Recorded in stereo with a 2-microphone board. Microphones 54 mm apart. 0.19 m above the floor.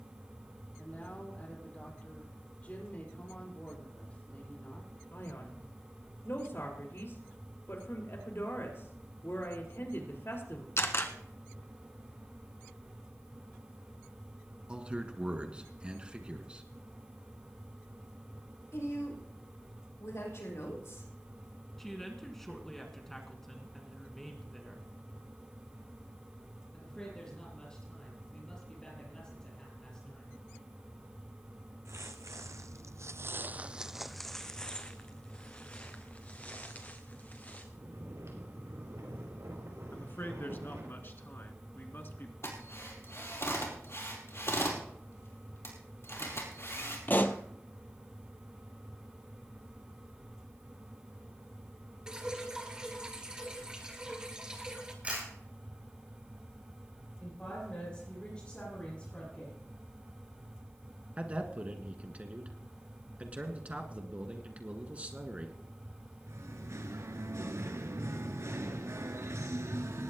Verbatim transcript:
And now, added the doctor, Jim may come on board with us, may he not? Ion. No, Socrates, but from Epidaurus, where I attended the festival. Altered words and figures. You, without your notes? She had entered shortly after Tackleton and had remained there. I'm afraid there's not much time. We must be back at Messence at half past nine. I'm afraid there's not much time. We must be... He reached Samarine's front gate. At that put in, he continued, and turned the top of the building into a little snuggery.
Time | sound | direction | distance
0.8 | a man speaking | 30° left (ahead or behind) | 4.5 m
5.1 | a man speaking | 50° left (ahead or behind) | 4 m
10.8 | a camera shutter | 55° left (ahead or behind) | 1.4 m
14.7 | a man speaking | 20° right (ahead or behind) | 1.7 m
18.7 | a woman speaking | 60° left (ahead or behind) | 6 m
21.8 | a woman speaking | 5° left (ahead or behind) | 1.7 m
26.7 | a man speaking | 15° left (ahead or behind) | 8 m
31.9 | footsteps | 65° right (ahead or behind) | 1.1 m
37.7 | snoring | 70° right (ahead or behind) | 4.5 m
39.9 | a man speaking | 45° left (ahead or behind) | 2.0 m
42.4 | a drill | 60° left (ahead or behind) | 4.5 m
47.1 | a pop | 40° left (ahead or behind) | 1.0 m
52.1 | dripping | 15° right (ahead or behind) | 2 m
55.0 | a camera shutter | 30° right (ahead or behind) | 8 m
57.2 | a woman speaking | 20° left (ahead or behind) | 8.5 m
61.2 | a man speaking | 30° right (ahead or behind) | 1.8 m
66.3 | singing | 70° right (ahead or behind) | 1.2 m